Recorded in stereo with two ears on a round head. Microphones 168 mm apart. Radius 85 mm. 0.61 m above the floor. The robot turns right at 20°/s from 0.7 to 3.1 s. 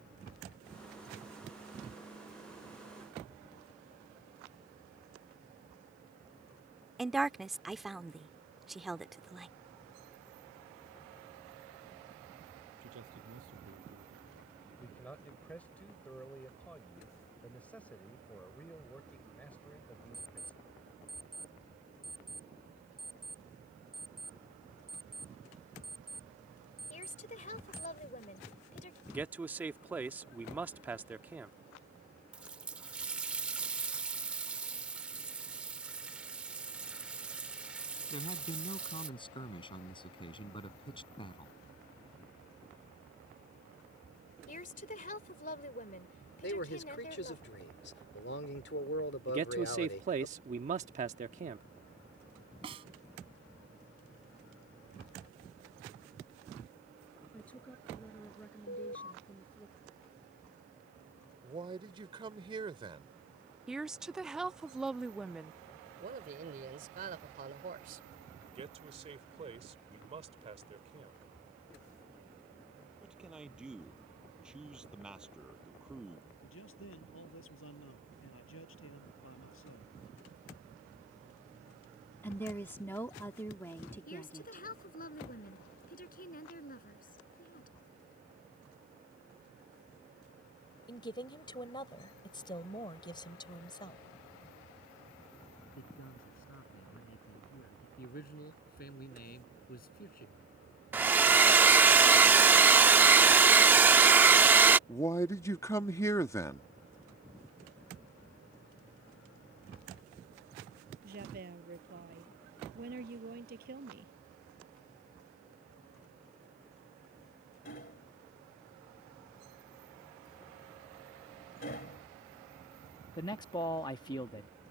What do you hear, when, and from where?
7.0 s a woman speaking: centre (ahead or behind)
12.8 s a man speaking: 80° right
14.8 s a man speaking: 10° left (ahead or behind)
20.1 s an alarm clock: centre (ahead or behind)
26.9 s a woman speaking: 40° left (ahead or behind)
29.1 s a man speaking: 10° right (ahead or behind)
32.3 s a running tap: 5° right (ahead or behind)
38.1 s a man speaking: 30° left (ahead or behind)
44.5 s a woman speaking: 45° left (ahead or behind)
46.4 s a man speaking: 60° left (ahead or behind)
49.3 s a man speaking: 40° right (ahead or behind)
52.6 s a snare drum: 30° right (ahead or behind)
57.3 s a woman speaking: 5° left (ahead or behind)
58.7 s an alarm: 60° left (ahead or behind)
61.4 s a man speaking: 25° right (ahead or behind)
63.7 s a woman speaking: 5° right (ahead or behind)
66.0 s a man speaking: 50° right (ahead or behind)
68.5 s a man speaking: 35° right (ahead or behind)
73.0 s a man speaking: 5° right (ahead or behind)
76.4 s a man speaking: 75° left (ahead or behind)
82.2 s a woman speaking: 15° left (ahead or behind)
84.1 s a woman speaking: 50° left (ahead or behind)
90.9 s a woman speaking: 25° left (ahead or behind)
95.8 s a man speaking: 75° left (ahead or behind)
98.0 s a man speaking: 50° left (ahead or behind)
100.9 s a hair dryer: 10° right (ahead or behind)
104.9 s a man speaking: 15° left (ahead or behind)
111.0 s a woman speaking: 50° right (ahead or behind)
117.7 s hammering: 45° left (ahead or behind)
123.2 s a man speaking: 25° left (ahead or behind)